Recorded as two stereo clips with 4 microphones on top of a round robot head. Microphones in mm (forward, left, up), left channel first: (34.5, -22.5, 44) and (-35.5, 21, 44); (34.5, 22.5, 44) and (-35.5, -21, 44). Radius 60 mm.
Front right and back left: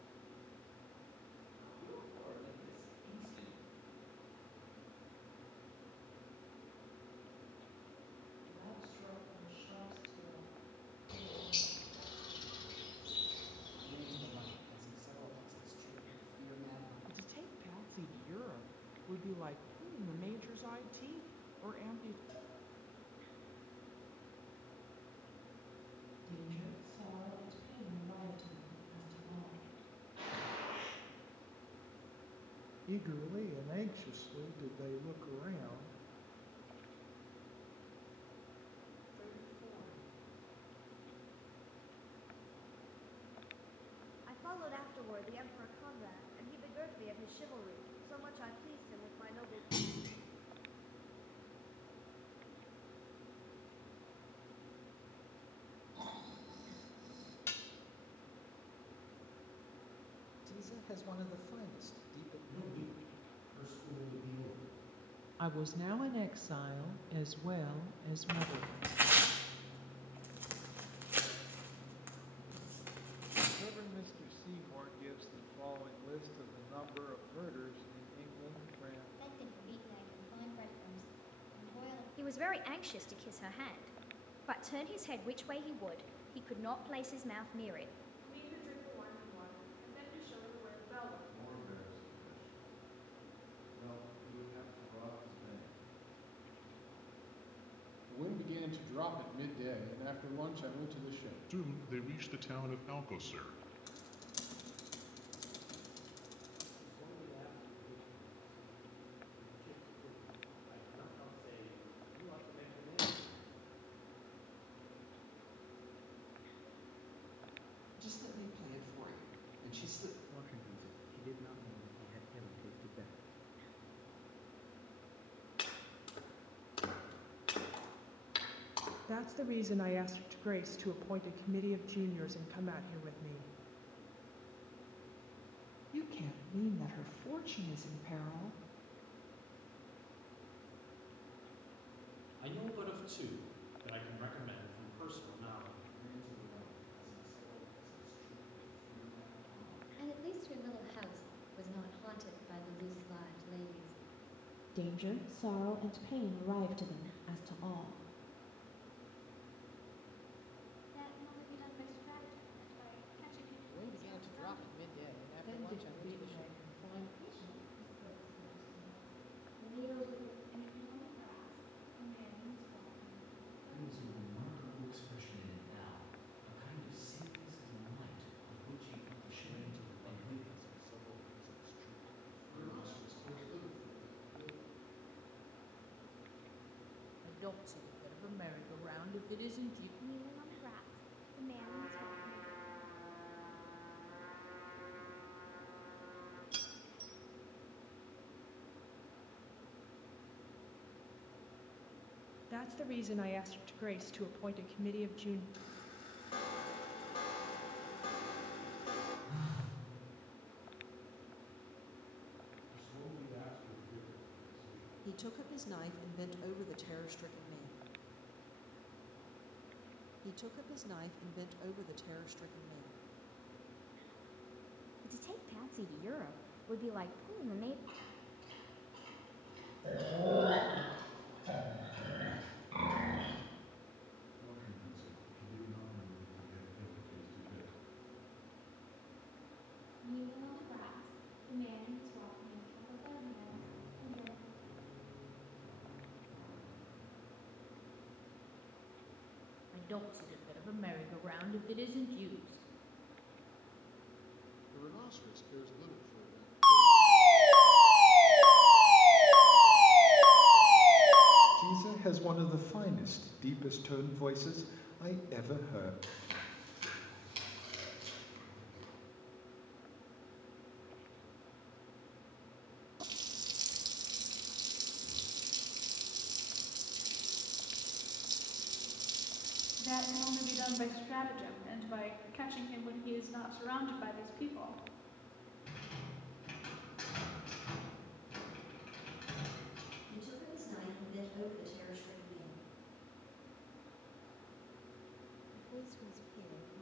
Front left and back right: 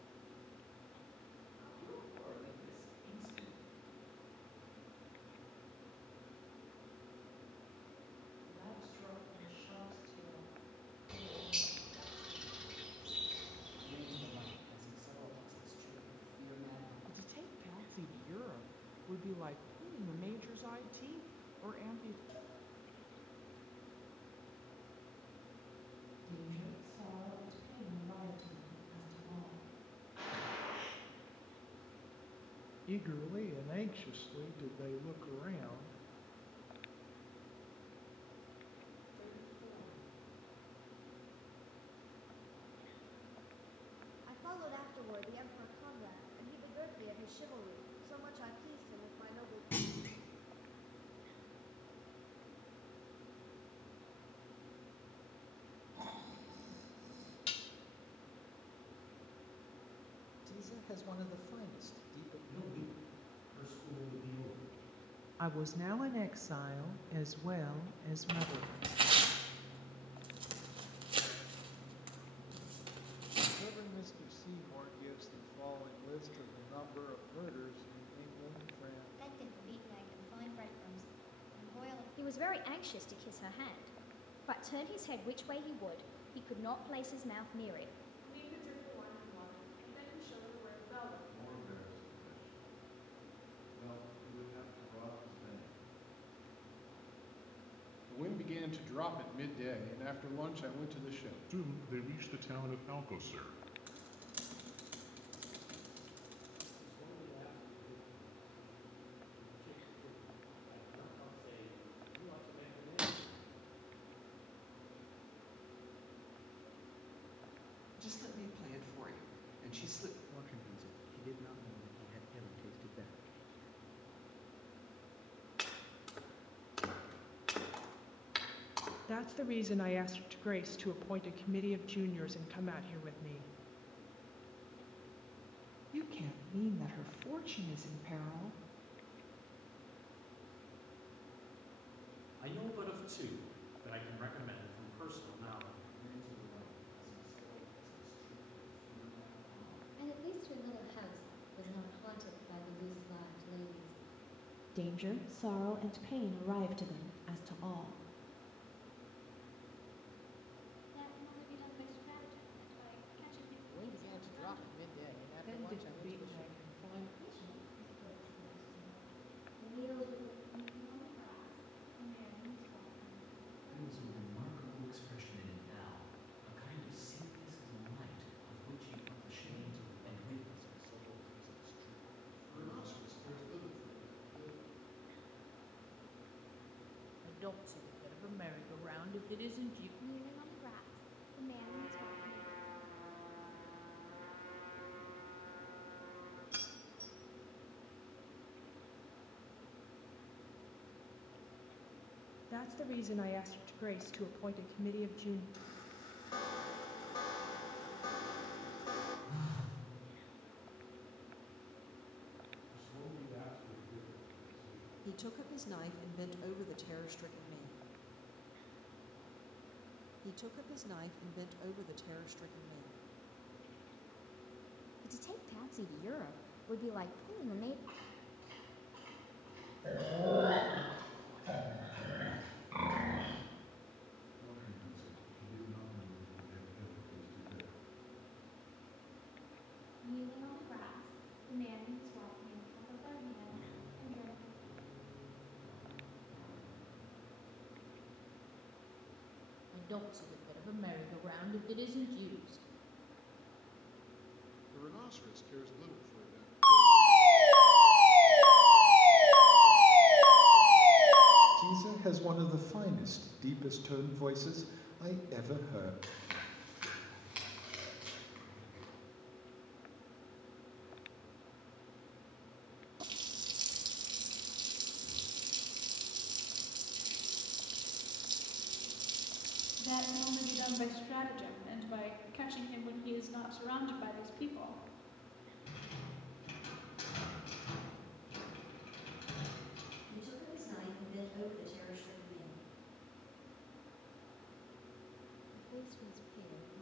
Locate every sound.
1.6 s a man speaking: 125° left, 8.5 m
8.5 s a woman speaking: 130° left, 8 m
11.1 s a bird: 65° right, 1.5 m
13.8 s a man speaking: straight behind, 2.5 m
17.1 s a woman speaking: straight behind, 0.8 m
22.3 s a cowbell: 10° left, 3.5 m
26.3 s a woman speaking: 155° left, 4.5 m
30.2 s a gunshot: 125° left, 7.5 m
32.9 s a man speaking: 105° left, 0.9 m
39.2 s a woman speaking: 30° left, 2 m
44.3 s a woman speaking: 150° right, 0.8 m
49.7 s a clunk: 30° right, 1.1 m
56.0 s snoring: 160° left, 1.5 m
57.5 s dishes clattering: 30° left, 0.6 m
60.5 s a man speaking: straight ahead, 1.4 m
62.5 s a man speaking: 110° left, 7 m
65.4 s a woman speaking: 160° left, 0.8 m
68.3 s tearing paper: 150° right, 1.2 m
73.6 s a man speaking: 75° left, 1.0 m
79.2 s a woman speaking: 55° right, 1.8 m
82.2 s a man speaking: 65° left, 0.9 m
88.2 s a woman speaking: 80° left, 3.5 m
91.3 s a man speaking: 95° left, 6 m
98.1 s a man speaking: 115° left, 1.5 m
101.5 s a man speaking: 125° right, 1.1 m
103.9 s typing on a keyboard: 80° right, 1.2 m
106.8 s a man speaking: 25° left, 2.5 m
113.0 s breaking glass: 70° right, 0.5 m
118.0 s a woman speaking: 130° left, 2 m
120.3 s a man speaking: 145° left, 0.9 m
125.6 s chopping: 55° right, 1.4 m
129.1 s a woman speaking: 110° left, 1.0 m
135.9 s a woman speaking: 85° right, 0.9 m
142.4 s a man speaking: 155° left, 2 m
145.8 s a man speaking: 85° left, 6 m
150.0 s a woman speaking: 60° left, 2 m
154.8 s a woman speaking: 50° right, 0.8 m
160.9 s a woman speaking: 20° left, 2 m
163.7 s a man speaking: 10° right, 0.9 m
165.4 s a woman speaking: 70° right, 1.3 m
167.2 s a woman speaking: 120° left, 8 m
170.4 s a woman speaking: 110° left, 8 m
173.7 s a man speaking: 125° left, 5.5 m
179.3 s a man speaking: 140° right, 1.8 m
182.5 s a man speaking: 120° left, 5 m
187.2 s a woman speaking: 165° left, 1.1 m
190.0 s a woman speaking: 85° left, 0.9 m
191.6 s a trumpet: 150° right, 2.5 m
196.5 s keys jangling: 145° left, 0.8 m
202.5 s a woman speaking: 60° left, 1.1 m
205.5 s a chime: 10° right, 1.7 m
209.3 s a phone buzzing: 75° left, 4.5 m
212.7 s a man speaking: 110° left, 6 m
215.1 s a woman speaking: straight ahead, 0.9 m
220.2 s a woman speaking: 175° left, 0.6 m
225.0 s a woman speaking: 85° left, 0.9 m
227.9 s chewing: 145° left, 3.5 m
234.4 s a man speaking: 100° left, 7 m
240.0 s a woman speaking: 110° left, 5 m
243.5 s a piano: 130° left, 7 m
249.7 s a woman speaking: 155° right, 1.3 m
254.7 s a man speaking: 55° right, 1.2 m
256.6 s a fire alarm: 65° left, 1.7 m
261.6 s a man speaking: 95° right, 1.3 m
266.0 s chewing: 135° left, 2.5 m
273.0 s a running tap: straight behind, 0.7 m
279.8 s a woman speaking: 35° left, 2.5 m
285.7 s a rattle: 45° left, 3 m
290.1 s a woman speaking: 145° left, 7 m
295.5 s a woman speaking: 25° left, 1.2 m